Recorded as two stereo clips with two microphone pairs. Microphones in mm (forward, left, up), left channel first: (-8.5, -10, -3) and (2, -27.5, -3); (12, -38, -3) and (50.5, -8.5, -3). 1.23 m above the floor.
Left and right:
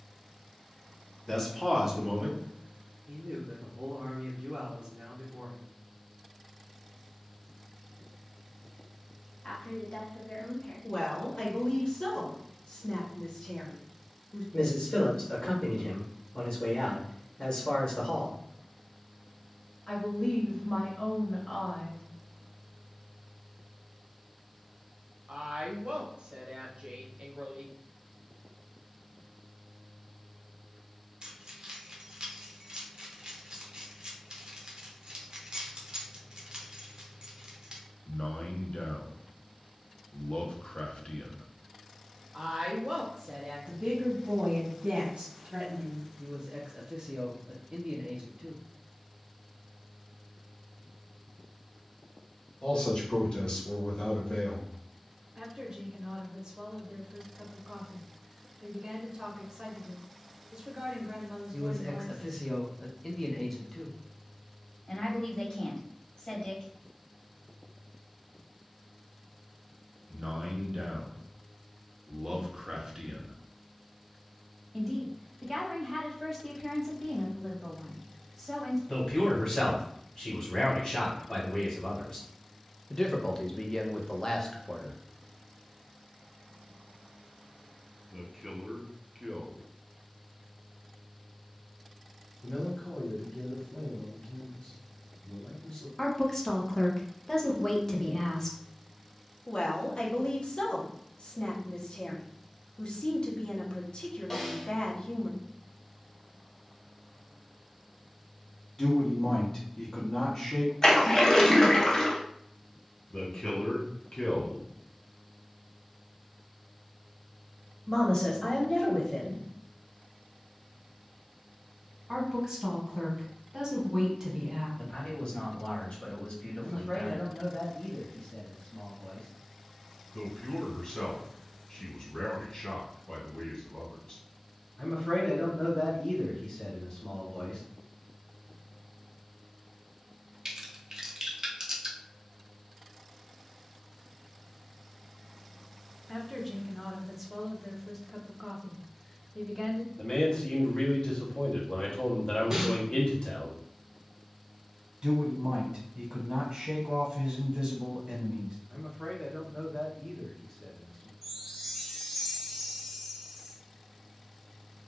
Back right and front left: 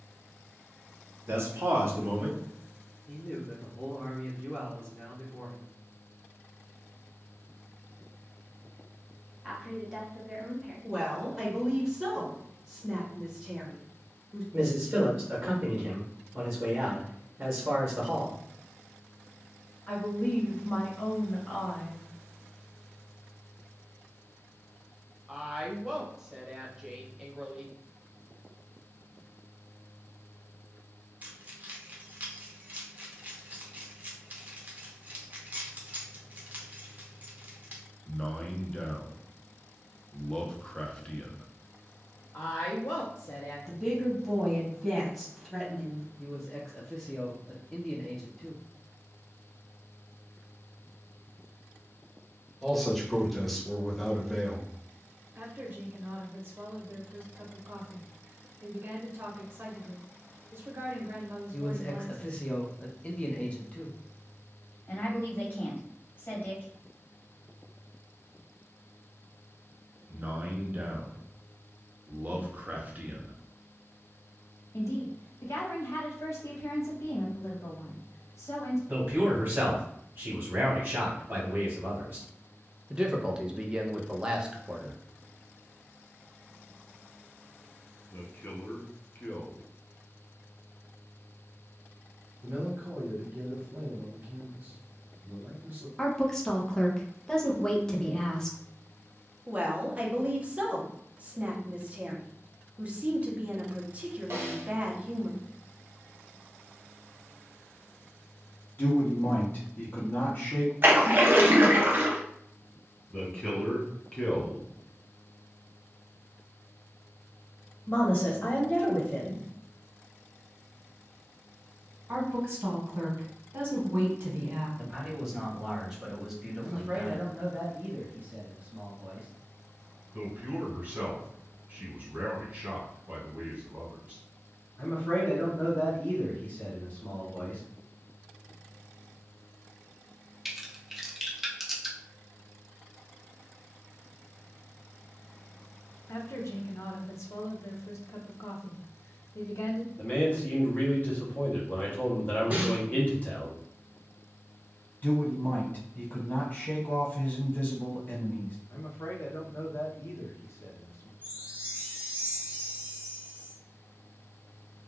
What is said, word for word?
Thus paused a moment. He knew that the whole army of Yuel was now before him. After the death of their own parents? Well, I believe so, snapped Miss Terry. Missus Phillips accompanied him on his way out, as far as the hall. I believe my own eyes. I won't, said Aunt Jane angrily. Nine down. Lovecraftian. I won't, said Aunt. The bigger boy advanced, threatening. He was ex officio, an Indian agent, too. All such protests were without avail. After Jake and Autumn had swallowed their first cup of coffee, they began to talk excitedly, disregarding Grandmother's He was ex officio, an Indian agent, too. And I believe they can't, said Dick. Nine down. Lovecraftian. Indeed, the gathering had at first the appearance of being a political one. So, and though pure herself, she was rarely shocked by the ways of others. The difficulties begin with the last quarter. The killer killed. Melancholia began to flame on campus. Our bookstall clerk doesn't wait to be asked. Well, I believe so, snapped Miss Terry, who seemed to be in a particularly bad humor. Do what he might, he could not shake. The killer killed. Mama says I am never with him. Our bookstall clerk doesn't wait to be asked. The patio was not large, but it was beautifully I'm afraid done. I don't know that either, he said in a small voice. Though pure herself, she was rarely shocked by the ways of others. I'm afraid I don't know that either, he said in a small voice. After Jake and Autumn had swallowed their first cup of coffee, they began to... The man seemed really disappointed when I told him that I was going into town. Do what he might, he could not shake off his invisible enemies. I'm afraid I don't know that either, he said.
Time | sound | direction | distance
1.3 | a man speaking | 55° left | 0.8 m
3.1 | a man speaking | 80° right | 0.7 m
9.4 | a woman speaking | 115° left | 1.1 m
10.8 | a woman speaking | 115° left | 0.9 m
14.5 | a man speaking | 90° left | 1.1 m
19.9 | a woman speaking | 175° left | 1.2 m
25.3 | a woman speaking | 45° right | 0.8 m
31.2 | keys jangling | 15° right | 0.7 m
38.0 | a man speaking | 145° left | 0.6 m
42.3 | a woman speaking | 110° right | 0.5 m
43.7 | a woman speaking | 60° right | 0.9 m
46.2 | a man speaking | 70° right | 0.5 m
52.6 | a man speaking | 130° left | 1.0 m
55.4 | a woman speaking | 5° right | 0.9 m
61.5 | a man speaking | 170° right | 0.6 m
64.9 | a woman speaking | 175° left | 1.2 m
70.1 | a man speaking | 10° right | 0.8 m
74.7 | a woman speaking | 150° right | 0.9 m
78.9 | a man speaking | 80° left | 1.2 m
82.9 | a man speaking | 90° left | 0.5 m
88.1 | a man speaking | 130° right | 0.6 m
92.4 | a man speaking | 80° left | 1.2 m
96.0 | a woman speaking | 155° left | 0.6 m
99.5 | a woman speaking | 95° left | 0.7 m
104.3 | a snare drum | 50° left | 0.9 m
108.8 | a man speaking | 175° left | 0.7 m
110.8 | a splash | 70° left | 0.6 m
113.1 | a man speaking | 150° left | 1.2 m
117.9 | a woman speaking | 170° left | 1.2 m
122.1 | a woman speaking | straight ahead | 1.3 m
124.8 | a man speaking | 110° left | 1.1 m
126.6 | a man speaking | 85° left | 1.3 m
130.1 | a man speaking | 85° left | 1.4 m
134.8 | a man speaking | 165° left | 1.2 m
140.4 | a crack | 45° right | 0.6 m
146.1 | a woman speaking | 140° right | 0.6 m
150.0 | a man speaking | 165° left | 0.7 m
152.5 | a snare drum | 5° right | 0.9 m
155.0 | a man speaking | 100° right | 1.3 m
158.7 | a man speaking | 160° right | 0.6 m
161.2 | a chime | 20° left | 1.2 m